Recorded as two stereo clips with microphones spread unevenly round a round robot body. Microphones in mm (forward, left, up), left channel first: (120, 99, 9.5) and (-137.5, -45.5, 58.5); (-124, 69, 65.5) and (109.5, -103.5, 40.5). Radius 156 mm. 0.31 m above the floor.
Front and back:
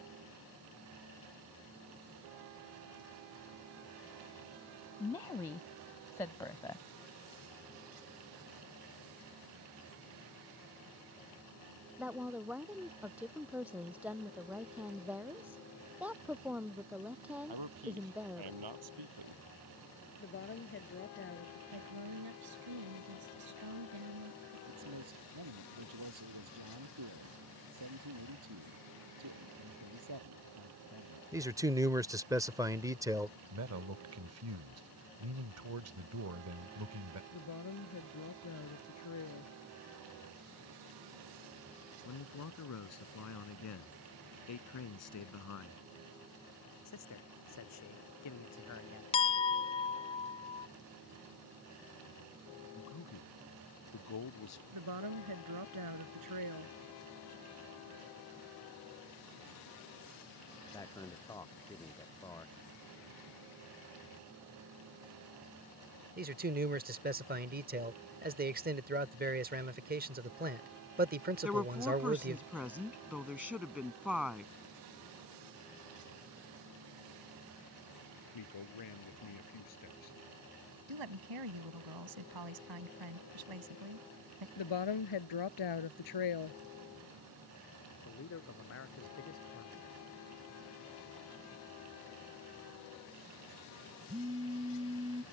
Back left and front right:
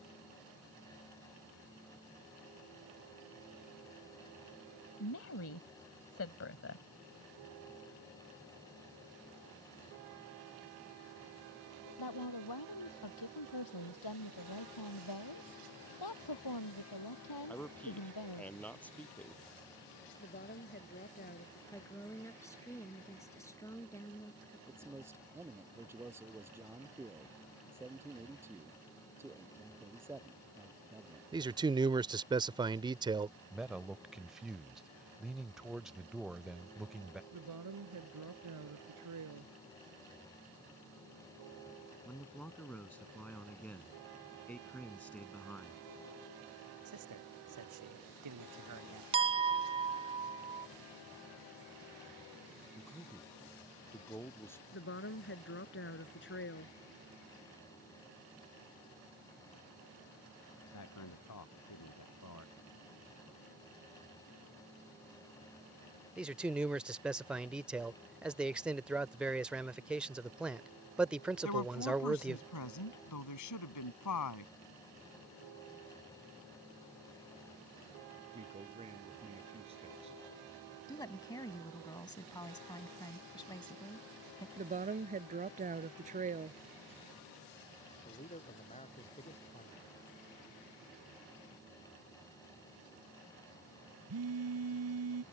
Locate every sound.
5.0 s a woman speaking: 105° left
12.0 s a woman speaking: 125° left
17.5 s a man speaking: 130° right
20.2 s a woman speaking: 80° left
21.7 s a woman speaking: 135° right
24.7 s a man speaking: 120° right
31.3 s a man speaking: 65° right
33.5 s a man speaking: 120° right
37.3 s a woman speaking: 10° right
42.0 s a man speaking: 60° left
46.9 s a man speaking: 10° right
49.1 s a clink: 5° left
52.8 s a man speaking: 60° left
54.7 s a woman speaking: 165° right
60.7 s a man speaking: 110° left
66.2 s a man speaking: 110° right
71.4 s a woman speaking: 120° left
78.3 s a man speaking: 35° left
80.9 s a woman speaking: 140° right
84.6 s a woman speaking: 30° left
88.0 s a man speaking: 75° left
94.1 s a phone buzzing: 75° right